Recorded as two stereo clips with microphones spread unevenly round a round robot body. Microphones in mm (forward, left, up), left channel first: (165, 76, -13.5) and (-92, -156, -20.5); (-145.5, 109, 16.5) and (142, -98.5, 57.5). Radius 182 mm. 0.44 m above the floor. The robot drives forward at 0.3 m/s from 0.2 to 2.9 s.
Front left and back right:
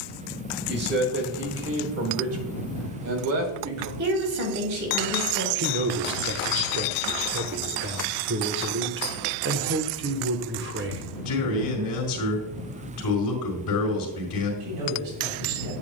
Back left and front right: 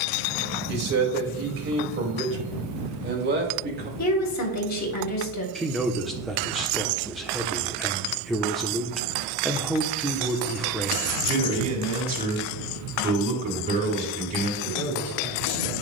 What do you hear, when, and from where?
0.7 s a man speaking: 80° right, 2.5 m; by 3.9 s 100° right, 2.5 m
4.0 s a woman speaking: straight behind, 2.5 m
5.5 s a man speaking: 140° right, 0.9 m
11.2 s a man speaking: 10° left, 3.5 m
14.6 s a man speaking: 135° right, 3 m